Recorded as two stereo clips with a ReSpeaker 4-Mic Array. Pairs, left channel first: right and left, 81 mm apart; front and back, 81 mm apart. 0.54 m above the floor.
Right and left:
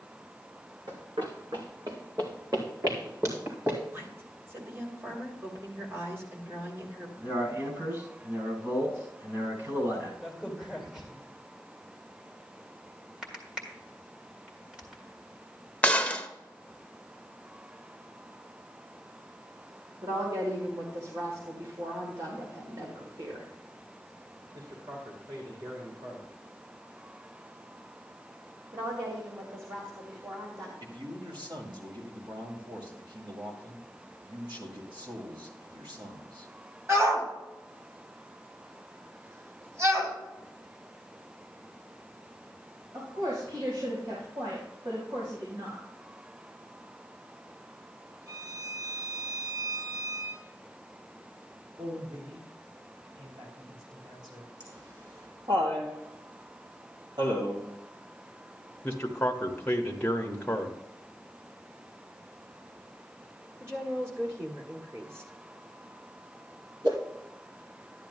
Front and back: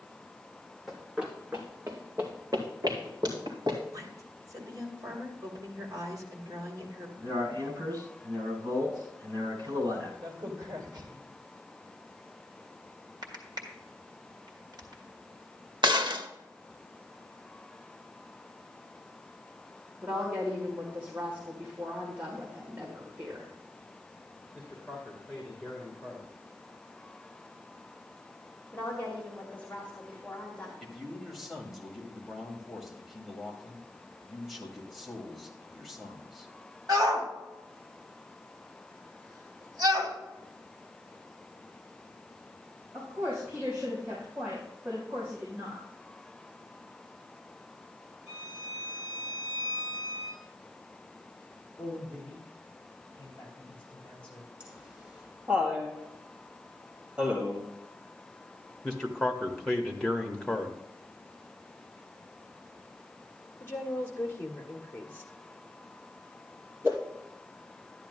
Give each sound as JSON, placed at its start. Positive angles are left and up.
{"t": 0.9, "sound": "running footsteps", "azimuth_deg": 90, "distance_m": 2.0}
{"t": 3.9, "sound": "a woman speaking", "azimuth_deg": 145, "distance_m": 2.5}
{"t": 7.2, "sound": "a man speaking", "azimuth_deg": 145, "distance_m": 5.0}
{"t": 10.2, "sound": "a crack", "azimuth_deg": 170, "distance_m": 1.8}
{"t": 15.8, "sound": "a gunshot", "azimuth_deg": -160, "distance_m": 0.7}
{"t": 20.0, "sound": "a woman speaking", "azimuth_deg": 115, "distance_m": 1.9}
{"t": 24.5, "sound": "a man speaking", "azimuth_deg": 85, "distance_m": 2.5}
{"t": 28.7, "sound": "a woman speaking", "azimuth_deg": 65, "distance_m": 1.9}
{"t": 30.8, "sound": "a man speaking", "azimuth_deg": 90, "distance_m": 2.5}
{"t": 36.9, "sound": "a shout", "azimuth_deg": 145, "distance_m": 2.5}
{"t": 42.9, "sound": "a woman speaking", "azimuth_deg": 115, "distance_m": 4.0}
{"t": 48.3, "sound": "a violin", "azimuth_deg": 130, "distance_m": 3.0}
{"t": 51.8, "sound": "a man speaking", "azimuth_deg": 80, "distance_m": 5.0}
{"t": 54.6, "sound": "laughter", "azimuth_deg": 105, "distance_m": 2.5}
{"t": 58.8, "sound": "a man speaking", "azimuth_deg": -70, "distance_m": 0.9}
{"t": 63.6, "sound": "a woman speaking", "azimuth_deg": 55, "distance_m": 1.6}
{"t": 66.8, "sound": "a whoosh", "azimuth_deg": 120, "distance_m": 5.0}